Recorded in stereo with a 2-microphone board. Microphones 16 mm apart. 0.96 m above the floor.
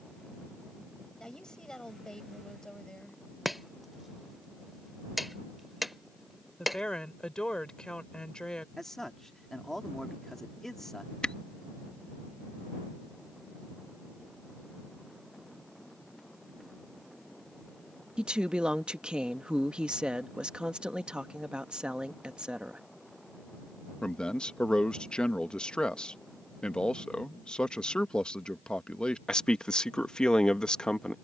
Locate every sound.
1.2 s a woman speaking: 45° left (ahead or behind)
3.5 s chopping: 5° right (ahead or behind)
6.6 s a woman speaking: 50° left (ahead or behind)
8.8 s a man speaking: 20° left (ahead or behind)
11.2 s a camera shutter: 65° left (ahead or behind)
18.2 s a woman speaking: 65° right (ahead or behind)
24.0 s a man speaking: 65° left (ahead or behind)
29.3 s a man speaking: 55° left (ahead or behind)